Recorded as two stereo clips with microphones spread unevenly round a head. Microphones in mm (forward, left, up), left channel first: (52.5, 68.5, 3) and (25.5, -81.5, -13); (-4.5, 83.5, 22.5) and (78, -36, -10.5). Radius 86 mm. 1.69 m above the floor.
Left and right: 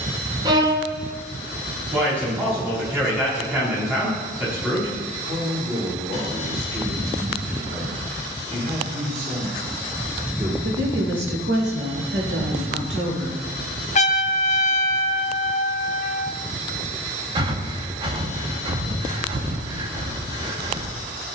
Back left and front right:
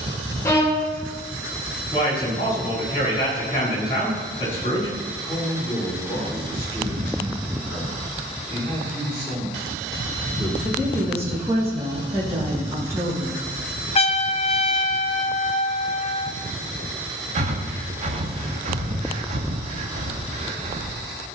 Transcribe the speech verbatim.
Why, it's impossible to carry that to Camden Town, said Scrooge. Hold your thoughts, we have been sent. The bibulous de Quesnel had died in October.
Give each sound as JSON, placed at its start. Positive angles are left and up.
{"t": 0.5, "sound": "a violin", "azimuth_deg": -170, "distance_m": 1.1}
{"t": 1.9, "sound": "a man speaking", "azimuth_deg": 180, "distance_m": 4.5}
{"t": 5.2, "sound": "a man speaking", "azimuth_deg": -155, "distance_m": 5.0}
{"t": 10.6, "sound": "a woman speaking", "azimuth_deg": -130, "distance_m": 3.0}
{"t": 13.9, "sound": "a trumpet", "azimuth_deg": 110, "distance_m": 0.5}
{"t": 17.4, "sound": "breathing", "azimuth_deg": -60, "distance_m": 1.2}